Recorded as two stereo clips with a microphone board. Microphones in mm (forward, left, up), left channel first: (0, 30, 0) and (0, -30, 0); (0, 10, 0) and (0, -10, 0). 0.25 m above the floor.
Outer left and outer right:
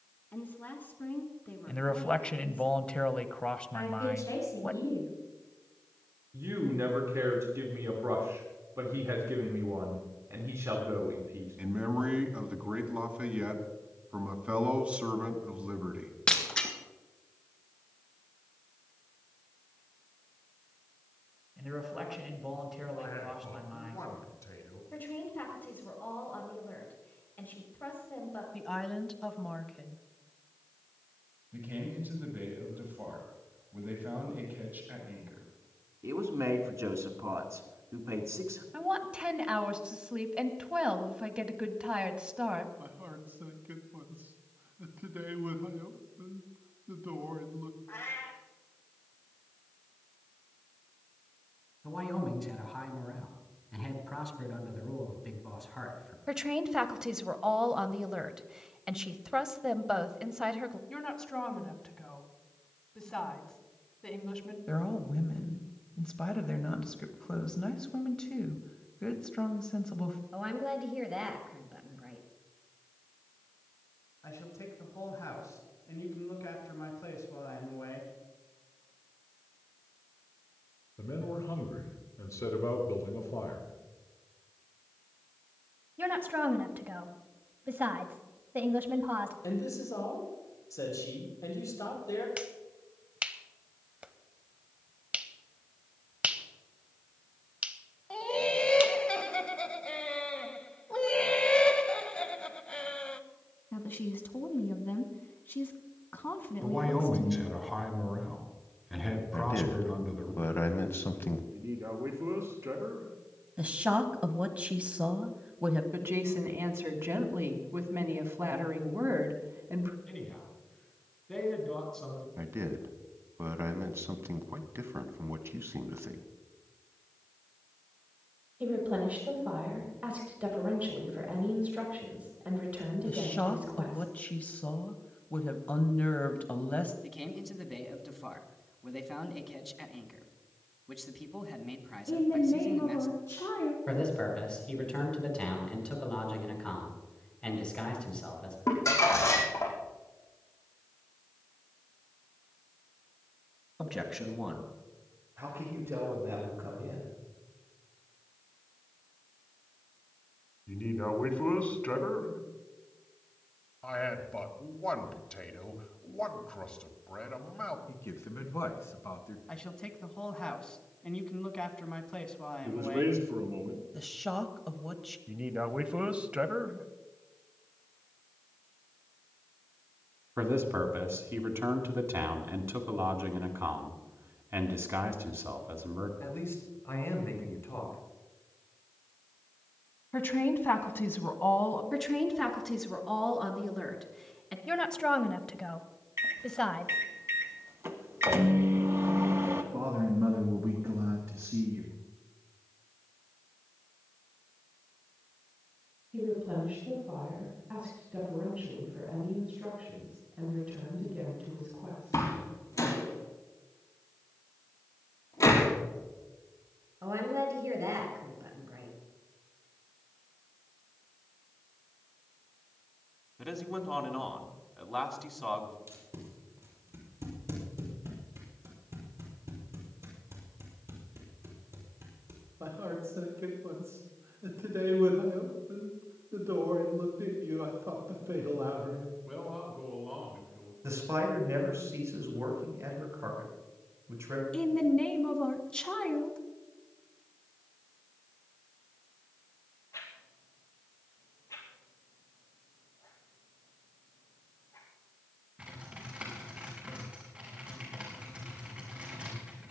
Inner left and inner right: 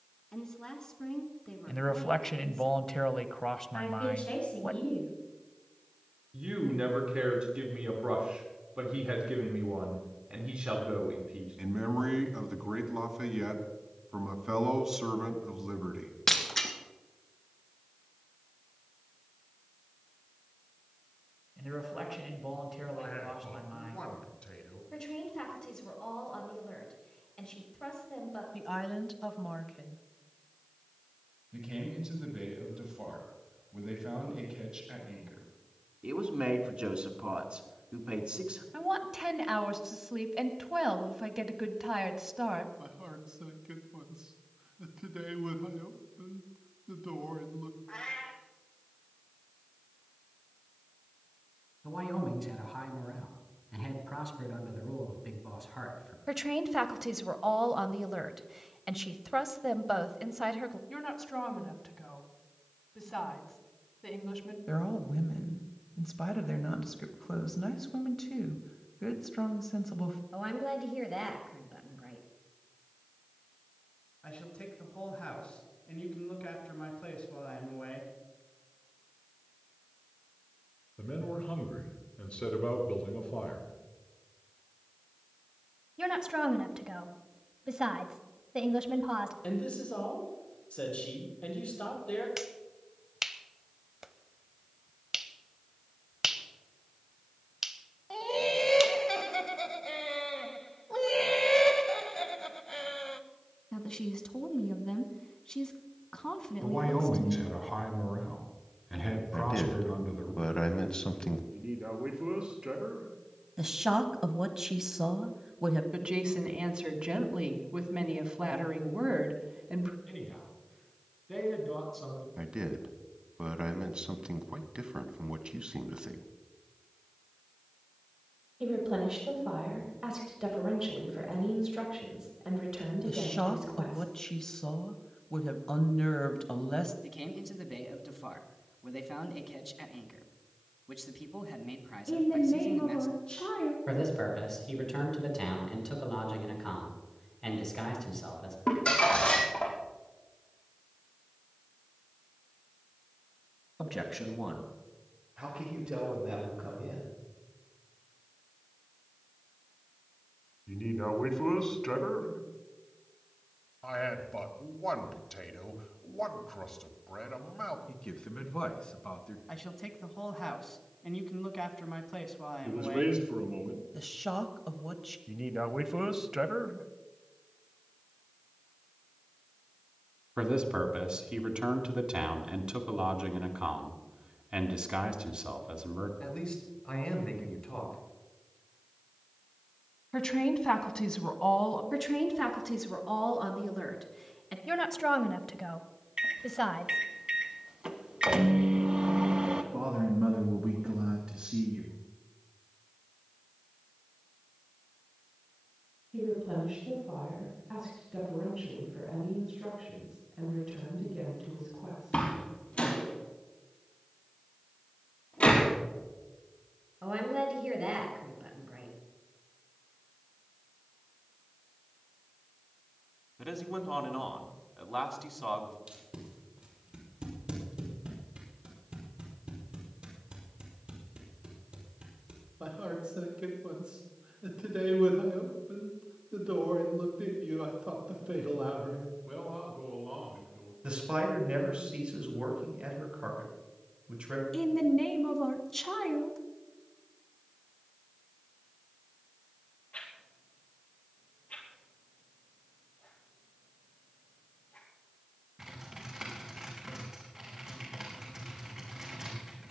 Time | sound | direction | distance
0.3 | a woman speaking | 35° left (ahead or behind) | 3 m
1.7 | a man speaking | 20° left (ahead or behind) | 1.0 m
3.7 | a woman speaking | 75° left (ahead or behind) | 6.5 m
6.3 | a man speaking | 60° right (ahead or behind) | 2.5 m
11.6 | a man speaking | 25° right (ahead or behind) | 2 m
16.3 | breaking glass | 15° left (ahead or behind) | 2.5 m
21.6 | a man speaking | 5° right (ahead or behind) | 5.5 m
22.9 | a man speaking | 70° left (ahead or behind) | 4.5 m
24.9 | a woman speaking | 35° left (ahead or behind) | 6 m
28.5 | a woman speaking | 10° left (ahead or behind) | 1.5 m
31.5 | a man speaking | 35° right (ahead or behind) | 7.5 m
36.0 | a man speaking | 65° right (ahead or behind) | 2.5 m
38.7 | a woman speaking | 20° right (ahead or behind) | 1.6 m
42.8 | a man speaking | 40° right (ahead or behind) | 1.9 m
47.9 | a cat meowing | 50° left (ahead or behind) | 3 m
51.8 | a man speaking | centre (ahead or behind) | 4 m
56.3 | a woman speaking | 10° right (ahead or behind) | 1.0 m
60.9 | a woman speaking | 15° left (ahead or behind) | 2.5 m
64.7 | a woman speaking | 15° left (ahead or behind) | 1.2 m
70.3 | a woman speaking | 10° right (ahead or behind) | 1.5 m
74.2 | a man speaking | 70° left (ahead or behind) | 4.5 m
81.0 | a man speaking | 75° left (ahead or behind) | 4 m
86.0 | a woman speaking | 40° right (ahead or behind) | 1.6 m
89.4 | a man speaking | 80° left | 6 m
92.4 | a finger snap | 25° right (ahead or behind) | 0.8 m
98.1 | laughter | 20° left (ahead or behind) | 1.1 m
103.7 | a woman speaking | 40° left (ahead or behind) | 2.0 m
106.6 | a man speaking | centre (ahead or behind) | 4 m
109.3 | a man speaking | 45° left (ahead or behind) | 1.2 m
111.5 | a man speaking | 55° right (ahead or behind) | 4 m
113.6 | a woman speaking | 25° right (ahead or behind) | 1.2 m
115.9 | a woman speaking | 50° right (ahead or behind) | 2 m
120.1 | a man speaking | 10° left (ahead or behind) | 6.5 m
122.4 | a man speaking | 50° right (ahead or behind) | 1.5 m
128.6 | a woman speaking | 25° right (ahead or behind) | 7 m
133.1 | a woman speaking | 30° left (ahead or behind) | 1.1 m
137.0 | a man speaking | centre (ahead or behind) | 2.0 m
142.1 | a woman speaking | 60° left (ahead or behind) | 2.5 m
143.9 | a man speaking | 15° left (ahead or behind) | 6 m
148.7 | crumpling | 65° left (ahead or behind) | 5.5 m
153.8 | a man speaking | 5° right (ahead or behind) | 1.7 m
155.4 | a man speaking | 50° right (ahead or behind) | 5.5 m
160.7 | a man speaking | 25° left (ahead or behind) | 2.5 m
163.8 | a man speaking | 15° left (ahead or behind) | 1.5 m
167.9 | a man speaking | 55° left (ahead or behind) | 1.8 m
169.5 | a man speaking | 15° left (ahead or behind) | 1.9 m
172.6 | a man speaking | 60° right (ahead or behind) | 2.5 m
173.9 | a woman speaking | centre (ahead or behind) | 1.2 m
175.3 | a man speaking | 20° right (ahead or behind) | 1.0 m
180.4 | a man speaking | 50° right (ahead or behind) | 2.5 m
186.2 | a man speaking | 50° left (ahead or behind) | 5 m
190.1 | a woman speaking | 40° left (ahead or behind) | 1.5 m
191.9 | a woman speaking | 5° left (ahead or behind) | 3 m
194.7 | a woman speaking | 10° left (ahead or behind) | 1.1 m
196.2 | a microwave | 55° right (ahead or behind) | 1.8 m
199.7 | a man speaking | 60° right (ahead or behind) | 2.5 m
206.1 | a woman speaking | 20° right (ahead or behind) | 7 m
212.1 | a door slam | 80° left | 4.5 m
217.0 | a woman speaking | 65° right (ahead or behind) | 5.5 m
223.4 | a man speaking | 5° left (ahead or behind) | 2.5 m
225.9 | tape being pulled | 55° right (ahead or behind) | 5 m
232.6 | a man speaking | 55° right (ahead or behind) | 6.5 m
239.3 | a man speaking | centre (ahead or behind) | 3.5 m
240.8 | a man speaking | 55° right (ahead or behind) | 6.5 m
244.5 | a woman speaking | 20° left (ahead or behind) | 2 m
249.9 | a whoosh | 80° left | 3.5 m
255.6 | typing on a keyboard | 20° right (ahead or behind) | 5 m